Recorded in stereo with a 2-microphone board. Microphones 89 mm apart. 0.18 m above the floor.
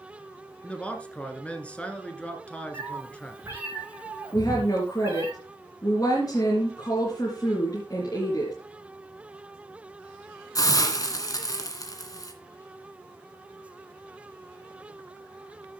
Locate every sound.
0.6 s a man speaking: 15° left (ahead or behind), 2 m
2.7 s a cat meowing: 25° right (ahead or behind), 5.5 m
4.3 s a woman speaking: 40° left (ahead or behind), 3.5 m
10.6 s a hiss: 40° left (ahead or behind), 2 m